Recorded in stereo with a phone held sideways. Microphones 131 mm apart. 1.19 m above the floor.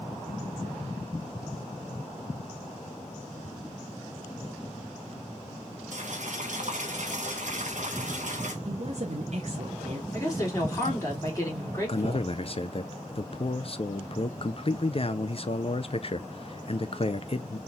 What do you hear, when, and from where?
5.9 s boiling: 70° right (ahead or behind), 1.4 m
8.7 s a woman speaking: 60° right (ahead or behind), 1.0 m
10.1 s a woman speaking: 20° left (ahead or behind), 3 m
11.9 s a man speaking: 45° left (ahead or behind), 0.5 m